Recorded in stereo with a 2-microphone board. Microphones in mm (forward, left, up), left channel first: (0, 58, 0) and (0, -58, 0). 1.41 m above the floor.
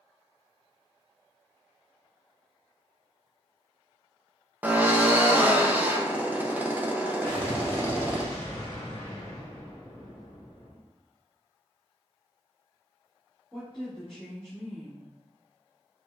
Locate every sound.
4.6 s a drill: 15° right (ahead or behind), 0.7 m
7.2 s an explosion: 25° left (ahead or behind), 1.3 m
13.5 s a woman speaking: 5° left (ahead or behind), 2 m